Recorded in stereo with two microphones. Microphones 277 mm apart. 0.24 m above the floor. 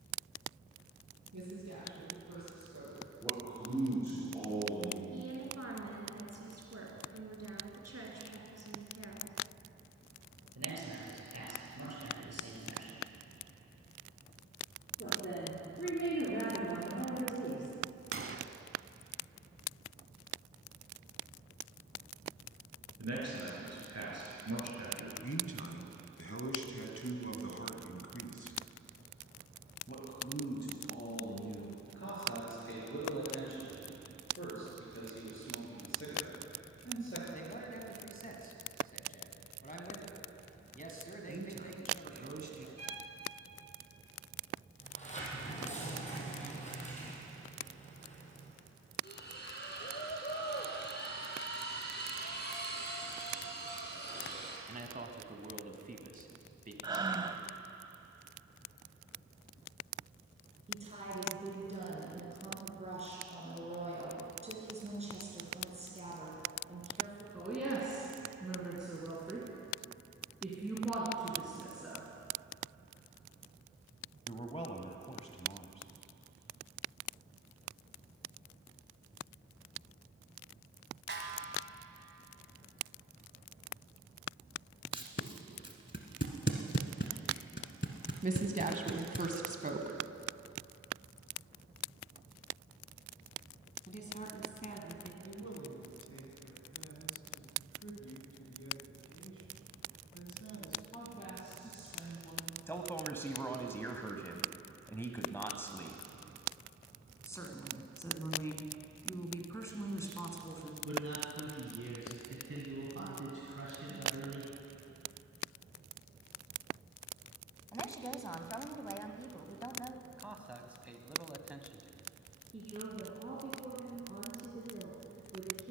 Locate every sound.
1.3 s a woman speaking: 80° right, 6 m
3.2 s a man speaking: 15° right (ahead or behind), 6.5 m
5.1 s a woman speaking: 60° right (ahead or behind), 3 m
10.6 s a man speaking: 65° right (ahead or behind), 5.5 m
15.0 s a woman speaking: 40° left (ahead or behind), 4.5 m
18.1 s a gunshot: 50° right (ahead or behind), 0.9 m
23.0 s a man speaking: 70° right (ahead or behind), 4.5 m
25.2 s a man speaking: 50° left (ahead or behind), 1.8 m
29.9 s a man speaking: 40° left (ahead or behind), 1.9 m
31.9 s a man speaking: 45° left (ahead or behind), 5.5 m
37.3 s a man speaking: 30° left (ahead or behind), 2.0 m
41.3 s a man speaking: 35° right (ahead or behind), 2 m
42.8 s a violin: 65° right (ahead or behind), 4 m
44.8 s a sliding door: 25° left (ahead or behind), 2.5 m
49.0 s a splash: 40° left (ahead or behind), 2.0 m
54.7 s a man speaking: 30° right (ahead or behind), 1.4 m
56.8 s breathing: 15° right (ahead or behind), 0.7 m
60.7 s a woman speaking: 25° right (ahead or behind), 4 m
67.3 s a woman speaking: 5° right (ahead or behind), 2.5 m
74.3 s a man speaking: 25° left (ahead or behind), 1.0 m
81.1 s a snare drum: 45° right (ahead or behind), 1.7 m
84.9 s tape being pulled: 40° left (ahead or behind), 1.1 m
88.2 s a woman speaking: 30° right (ahead or behind), 1.3 m
93.9 s a woman speaking: 25° left (ahead or behind), 1.8 m
95.2 s a man speaking: 55° left (ahead or behind), 2.5 m
100.9 s a woman speaking: 25° left (ahead or behind), 2 m
102.7 s a man speaking: 10° left (ahead or behind), 1.1 m
107.2 s a woman speaking: 10° left (ahead or behind), 2.0 m
110.8 s a man speaking: 50° right (ahead or behind), 2 m
117.7 s a woman speaking: 10° left (ahead or behind), 1.1 m
120.1 s a man speaking: 5° right (ahead or behind), 1.2 m
122.5 s a woman speaking: 25° right (ahead or behind), 1.9 m